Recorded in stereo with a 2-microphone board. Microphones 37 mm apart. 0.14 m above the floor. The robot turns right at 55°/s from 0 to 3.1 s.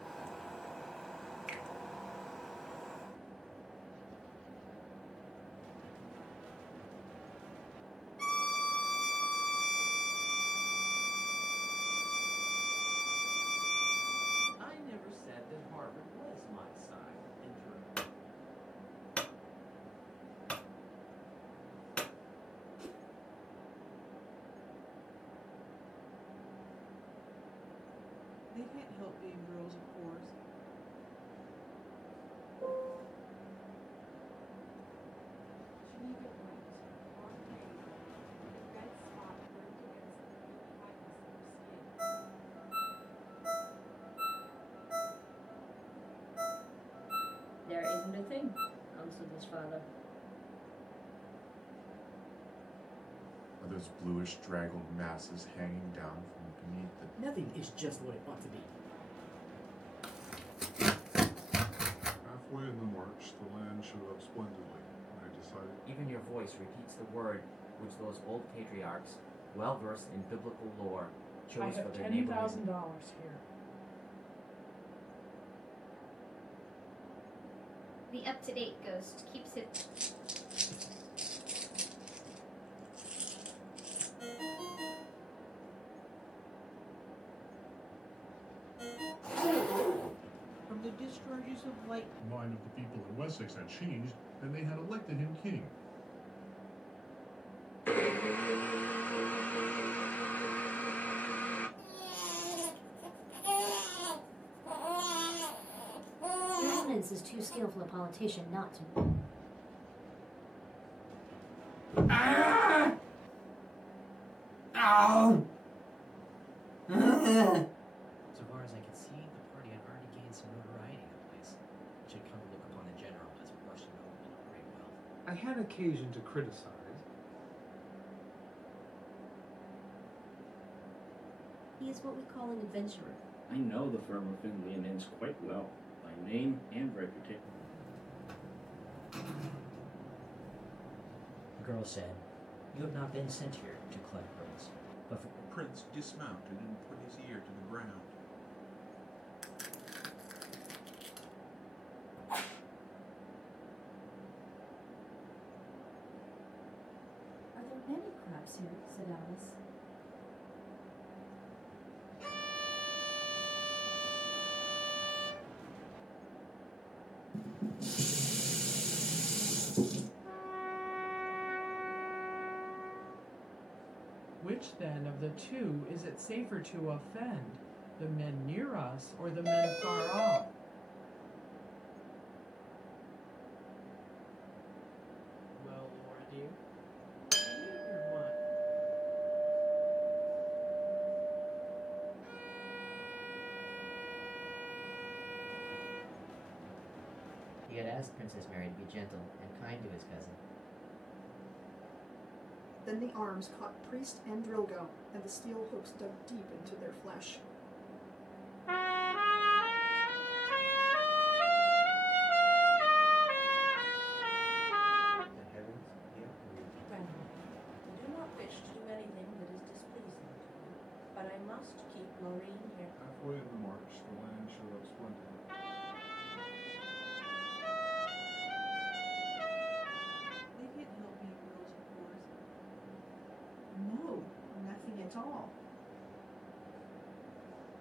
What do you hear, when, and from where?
1.5 s a finger snap: 10° right (ahead or behind), 1.2 m
8.2 s a violin: 15° left (ahead or behind), 2 m
14.6 s a woman speaking: 35° right (ahead or behind), 1.5 m
18.0 s a clunk: 35° left (ahead or behind), 1.8 m
22.8 s a whoosh: 15° right (ahead or behind), 0.9 m
28.5 s a woman speaking: 20° right (ahead or behind), 1.1 m
32.6 s a piano: 40° right (ahead or behind), 1.4 m
35.8 s a woman speaking: 45° left (ahead or behind), 3 m
42.0 s a ringtone: 30° right (ahead or behind), 1.1 m
47.7 s a woman speaking: 30° left (ahead or behind), 1.7 m
53.6 s a man speaking: 10° left (ahead or behind), 1.6 m
57.2 s a man speaking: 30° right (ahead or behind), 1.3 m
60.0 s tearing paper: 15° right (ahead or behind), 0.7 m
62.2 s a man speaking: 10° right (ahead or behind), 1.4 m
65.9 s a man speaking: 45° left (ahead or behind), 1.6 m
71.6 s a woman speaking: 25° left (ahead or behind), 2 m
78.1 s a woman speaking: 35° left (ahead or behind), 2.5 m
79.7 s a dropped coin: 25° right (ahead or behind), 0.6 m
84.2 s a ringtone: 15° right (ahead or behind), 1.3 m
89.2 s a zipper: 25° left (ahead or behind), 2.0 m
90.7 s a man speaking: 5° right (ahead or behind), 1.0 m
92.2 s a man speaking: centre (ahead or behind), 1.5 m
97.9 s a blender: 60° left (ahead or behind), 0.9 m
101.8 s a baby crying: 70° left (ahead or behind), 1.2 m
106.6 s a woman speaking: 10° left (ahead or behind), 1.2 m
109.0 s a thud: 40° left (ahead or behind), 0.8 m
112.1 s a shout: 35° left (ahead or behind), 1.8 m
118.3 s a man speaking: centre (ahead or behind), 1.6 m
125.3 s a man speaking: 20° right (ahead or behind), 1.3 m
131.8 s a woman speaking: 25° right (ahead or behind), 1.9 m
133.5 s a man speaking: 40° left (ahead or behind), 2 m
137.4 s a buzzer: 10° right (ahead or behind), 0.5 m
141.6 s a man speaking: 25° left (ahead or behind), 1.4 m
145.4 s a man speaking: 20° left (ahead or behind), 1.3 m
149.4 s a crack: 10° right (ahead or behind), 0.6 m
152.2 s a crack: 60° left (ahead or behind), 1.4 m
157.6 s a woman speaking: 60° left (ahead or behind), 2.5 m
162.2 s a violin: 25° left (ahead or behind), 2 m
167.3 s dishes clattering: 20° left (ahead or behind), 1.7 m
170.2 s a trumpet: 20° right (ahead or behind), 0.6 m
174.4 s a woman speaking: 30° right (ahead or behind), 1.1 m
179.4 s a doorbell: 15° right (ahead or behind), 1.6 m
185.6 s a woman speaking: 55° left (ahead or behind), 2.5 m
187.3 s a clink: centre (ahead or behind), 0.6 m
192.2 s a violin: 40° right (ahead or behind), 1.9 m
197.7 s a man speaking: 40° right (ahead or behind), 1.8 m
202.9 s a woman speaking: centre (ahead or behind), 1.2 m
208.7 s a trumpet: 75° left (ahead or behind), 1.6 m
215.3 s a man speaking: 40° left (ahead or behind), 2.5 m
216.9 s a woman speaking: 35° left (ahead or behind), 3 m
223.0 s a man speaking: 50° left (ahead or behind), 2.5 m
225.5 s a trumpet: 5° left (ahead or behind), 1.5 m
230.5 s a woman speaking: 5° left (ahead or behind), 1.7 m
233.7 s a woman speaking: 35° left (ahead or behind), 2 m